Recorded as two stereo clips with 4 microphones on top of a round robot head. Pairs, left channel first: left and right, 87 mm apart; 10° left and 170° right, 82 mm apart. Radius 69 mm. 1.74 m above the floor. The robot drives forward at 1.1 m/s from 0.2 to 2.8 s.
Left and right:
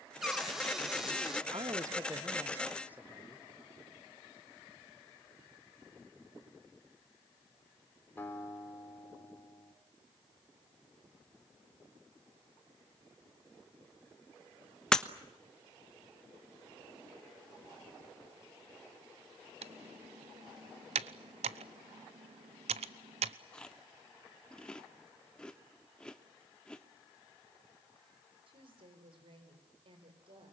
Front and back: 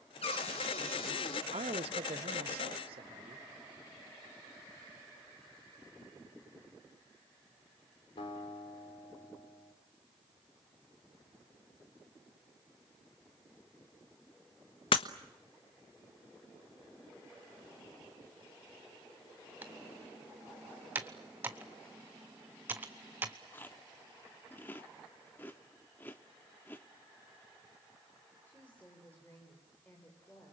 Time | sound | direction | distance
0.2 | a cupboard door | 5° right | 3 m
1.5 | a man speaking | 140° right | 0.9 m
8.2 | a guitar | 20° left | 4.5 m
14.9 | breaking glass | 10° left | 1.3 m
19.6 | typing on a keyboard | 100° right | 0.9 m
23.5 | chewing | 30° left | 1.3 m
28.5 | a woman speaking | 70° right | 8.5 m